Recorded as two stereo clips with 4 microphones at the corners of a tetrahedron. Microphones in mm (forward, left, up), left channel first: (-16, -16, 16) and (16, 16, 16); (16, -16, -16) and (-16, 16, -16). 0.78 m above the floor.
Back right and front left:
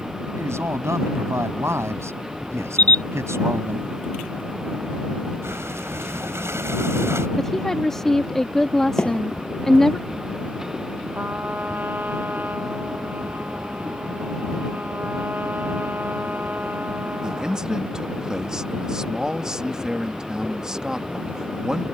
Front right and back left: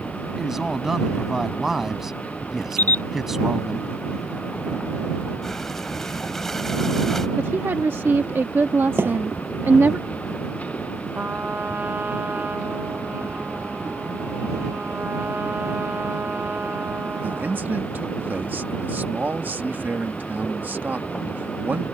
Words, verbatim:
It is all done to provide lives. Yes, Kit Swallow. But he had received a good lesson, and never... The incident took place in a small seafaring town in Scotland. One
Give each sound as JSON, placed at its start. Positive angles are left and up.
{"t": 0.3, "sound": "a man speaking", "azimuth_deg": 55}
{"t": 2.8, "sound": "a camera shutter", "azimuth_deg": -85}
{"t": 5.4, "sound": "breathing", "azimuth_deg": 35}
{"t": 7.4, "sound": "a woman speaking", "azimuth_deg": 150}
{"t": 9.0, "sound": "a thud", "azimuth_deg": 165}
{"t": 11.2, "sound": "a trumpet", "azimuth_deg": 90}
{"t": 17.2, "sound": "a man speaking", "azimuth_deg": 115}